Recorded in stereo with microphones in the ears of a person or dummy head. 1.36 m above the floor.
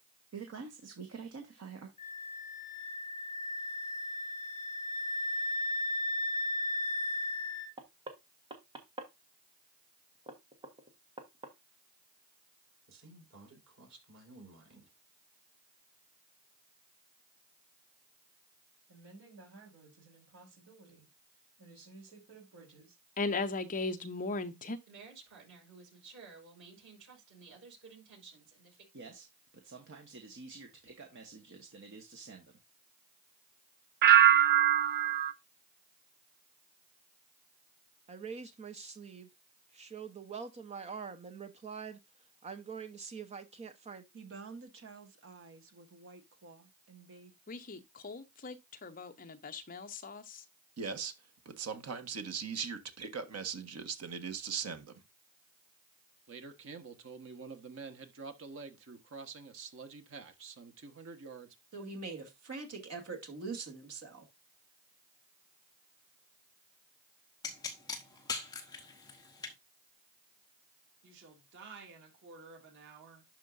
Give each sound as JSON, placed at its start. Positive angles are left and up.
{"t": 0.3, "sound": "a woman speaking", "side_deg": -85, "distance_m": 1.4}
{"t": 2.0, "sound": "a flute", "side_deg": 35, "distance_m": 1.6}
{"t": 7.8, "sound": "knocking", "side_deg": -25, "distance_m": 1.2}
{"t": 12.9, "sound": "a man speaking", "side_deg": -70, "distance_m": 4.5}
{"t": 18.9, "sound": "a woman speaking", "side_deg": -85, "distance_m": 3.5}
{"t": 23.2, "sound": "a woman speaking", "side_deg": 40, "distance_m": 0.6}
{"t": 24.9, "sound": "a woman speaking", "side_deg": -75, "distance_m": 5.0}
{"t": 28.9, "sound": "a man speaking", "side_deg": -60, "distance_m": 1.2}
{"t": 34.0, "sound": "a bell", "side_deg": -50, "distance_m": 0.5}
{"t": 38.1, "sound": "a woman speaking", "side_deg": -35, "distance_m": 0.9}
{"t": 44.1, "sound": "a woman speaking", "side_deg": -65, "distance_m": 1.3}
{"t": 47.5, "sound": "a woman speaking", "side_deg": 40, "distance_m": 0.6}
{"t": 50.8, "sound": "a man speaking", "side_deg": -85, "distance_m": 1.3}
{"t": 56.3, "sound": "a man speaking", "side_deg": -70, "distance_m": 1.3}
{"t": 61.7, "sound": "a woman speaking", "side_deg": -85, "distance_m": 2.5}
{"t": 67.4, "sound": "a pop", "side_deg": 15, "distance_m": 0.9}
{"t": 71.0, "sound": "a woman speaking", "side_deg": -65, "distance_m": 2.0}